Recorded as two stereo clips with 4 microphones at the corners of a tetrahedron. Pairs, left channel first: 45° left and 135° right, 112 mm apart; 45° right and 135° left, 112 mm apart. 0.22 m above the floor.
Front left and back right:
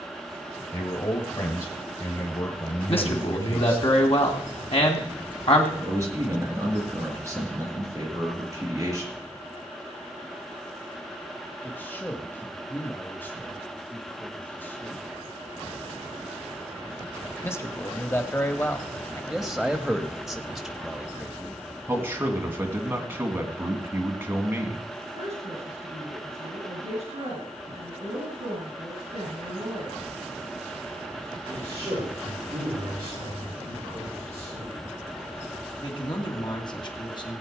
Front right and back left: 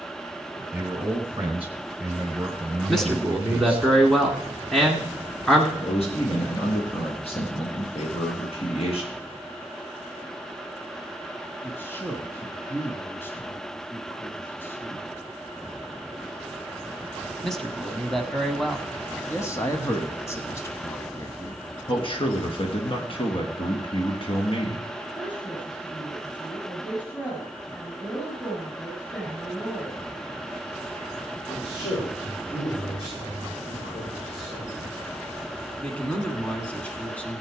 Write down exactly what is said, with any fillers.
They were old friends and had worked on Mister Gould knew that very well, and armed... There was even an undercurrent of sentiment in favor of repudiation. It shows that you are responsible for Mister Gould knew that very well. Yes, I have heard of it, said Mister Crowley quickly. Felt sure that if I did not kill that brute, he would kill me. They can undermine such forces.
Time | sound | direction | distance
0.7 | a man speaking | 70° left | 1.9 m
2.9 | a man speaking | 40° left | 2 m
5.8 | a man speaking | 70° right | 4 m
11.6 | a man speaking | 5° right | 1.3 m
17.4 | a man speaking | 35° left | 1.2 m
19.3 | a man speaking | 50° right | 1.2 m
21.9 | a man speaking | 65° right | 2.5 m
25.1 | a woman speaking | 120° right | 3 m
31.5 | a man speaking | 75° right | 10 m
35.8 | a man speaking | 30° left | 2 m